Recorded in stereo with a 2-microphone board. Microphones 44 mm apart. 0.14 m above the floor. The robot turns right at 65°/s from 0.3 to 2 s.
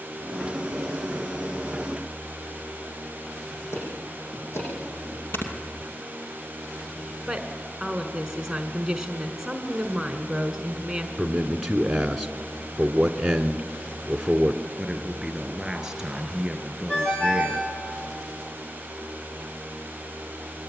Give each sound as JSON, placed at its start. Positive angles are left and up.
{"t": 3.7, "sound": "ticking", "side_deg": 75, "distance_m": 8.0}
{"t": 5.3, "sound": "snoring", "side_deg": 60, "distance_m": 2.5}
{"t": 7.3, "sound": "a woman speaking", "side_deg": -10, "distance_m": 1.3}
{"t": 11.2, "sound": "a man speaking", "side_deg": -5, "distance_m": 1.2}
{"t": 14.8, "sound": "a man speaking", "side_deg": -10, "distance_m": 3.0}
{"t": 16.9, "sound": "a ringtone", "side_deg": 40, "distance_m": 9.0}